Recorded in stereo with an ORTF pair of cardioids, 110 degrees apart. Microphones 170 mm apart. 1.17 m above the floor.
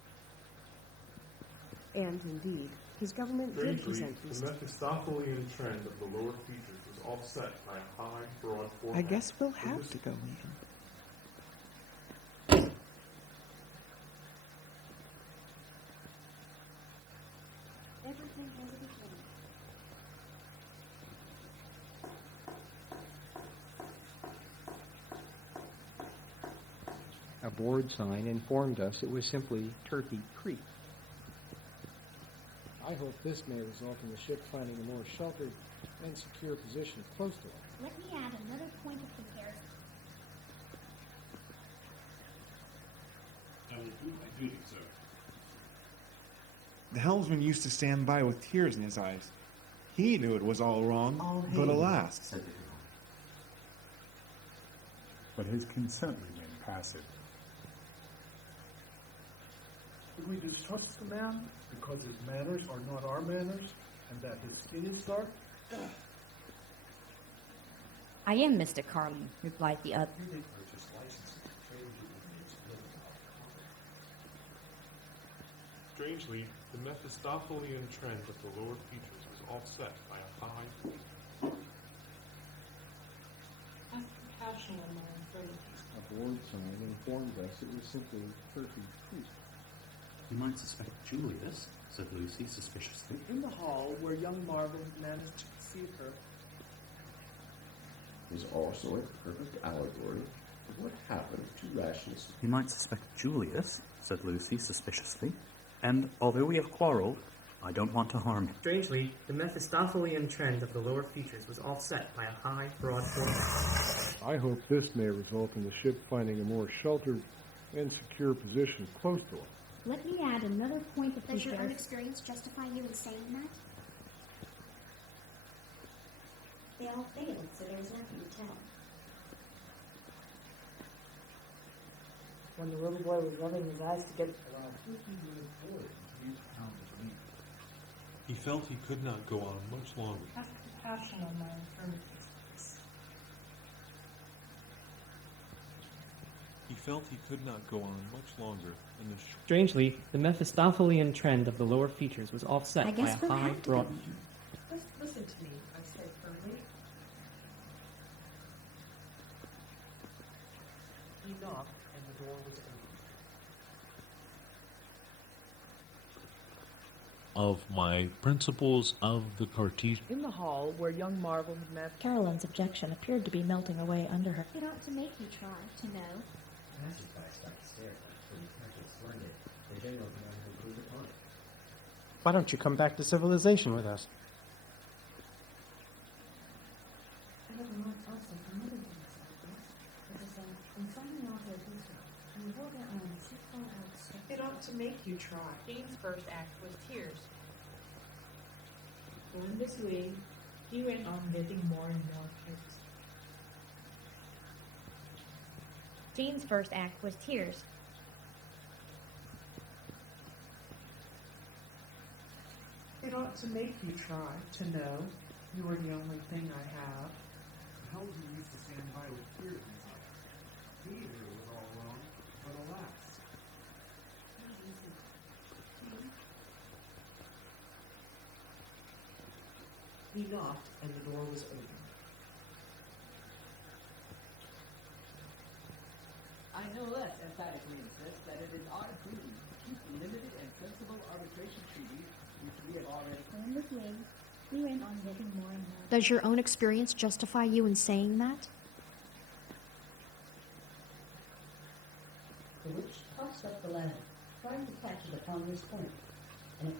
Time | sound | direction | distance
1.9 | a woman speaking | 20° left | 1.0 m
3.5 | a man speaking | 20° left | 4.5 m
8.9 | a woman speaking | 45° left | 0.7 m
12.5 | a door slam | 30° right | 1.9 m
18.0 | a woman speaking | 20° left | 3.5 m
22.0 | dripping | 15° left | 8 m
27.4 | a man speaking | 5° left | 1.1 m
32.8 | a man speaking | 35° left | 1.3 m
37.8 | a woman speaking | 35° right | 2.5 m
43.7 | a man speaking | 55° left | 9.5 m
46.9 | a man speaking | 45° right | 1.0 m
51.2 | a man speaking | 20° left | 9.5 m
55.4 | a man speaking | 15° left | 1.6 m
60.2 | a man speaking | 10° left | 4.5 m
65.7 | a gasp | straight ahead | 3 m
68.3 | a woman speaking | 50° right | 0.8 m
70.2 | a man speaking | 40° left | 7 m
76.0 | a man speaking | 35° left | 3 m
80.8 | dishes clattering | 40° left | 6 m
83.9 | a woman speaking | 35° left | 4 m
85.9 | a man speaking | 65° left | 1.4 m
90.3 | a man speaking | 55° left | 2 m
93.3 | a woman speaking | 55° left | 2.5 m
98.3 | a man speaking | 60° left | 1.7 m
102.4 | a man speaking | 15° left | 1.1 m
108.6 | a man speaking | 15° right | 3.5 m
112.8 | a sliding door | 15° left | 6 m
114.2 | a man speaking | 10° right | 1.0 m
119.8 | a woman speaking | 40° left | 1.3 m
121.3 | a woman speaking | 55° left | 2.5 m
126.8 | a woman speaking | 40° left | 4 m
132.6 | a woman speaking | 15° left | 4.5 m
134.4 | a man speaking | 60° left | 5.5 m
138.3 | a man speaking | 35° left | 2.5 m
140.3 | a woman speaking | 15° left | 8.5 m
146.7 | a man speaking | 35° left | 1.3 m
149.5 | a man speaking | 40° right | 0.6 m
152.8 | a woman speaking | straight ahead | 3 m
154.7 | a woman speaking | 60° left | 6 m
161.2 | a woman speaking | 5° left | 5 m
167.3 | a man speaking | 30° left | 0.6 m
170.1 | a woman speaking | 10° right | 1.4 m
172.0 | a woman speaking | 35° left | 1.2 m
174.5 | a woman speaking | 30° left | 2.5 m
176.7 | a man speaking | 45° left | 6 m
182.2 | a man speaking | 25° left | 0.8 m
187.5 | a woman speaking | 15° left | 6 m
194.3 | a woman speaking | 55° left | 3.5 m
195.7 | a woman speaking | straight ahead | 3.5 m
199.3 | a woman speaking | 45° left | 4.5 m
206.2 | a woman speaking | 50° right | 1.1 m
213.0 | a woman speaking | 20° left | 4.5 m
217.8 | a man speaking | 15° left | 9 m
224.4 | a woman speaking | 60° left | 6 m
230.1 | a woman speaking | 60° left | 6.5 m
236.5 | a man speaking | 30° left | 8.5 m
243.3 | a woman speaking | 20° right | 2 m
245.9 | a woman speaking | 45° left | 0.6 m
252.6 | a woman speaking | 30° left | 5 m